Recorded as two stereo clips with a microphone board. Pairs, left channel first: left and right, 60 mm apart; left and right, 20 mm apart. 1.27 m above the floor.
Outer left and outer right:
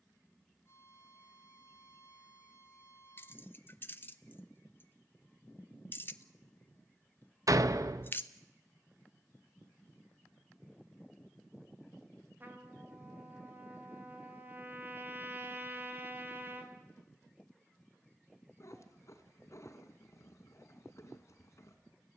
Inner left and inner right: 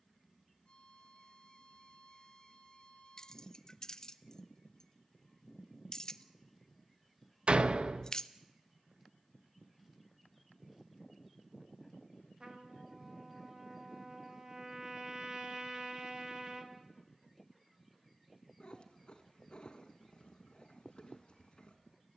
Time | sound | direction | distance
0.7 | a violin | 50° left (ahead or behind) | 2.5 m
3.2 | keys jangling | 35° left (ahead or behind) | 0.8 m
7.5 | a door slam | 65° right (ahead or behind) | 0.8 m
12.4 | a trumpet | 35° right (ahead or behind) | 2.5 m
18.6 | a cat meowing | 55° left (ahead or behind) | 2.5 m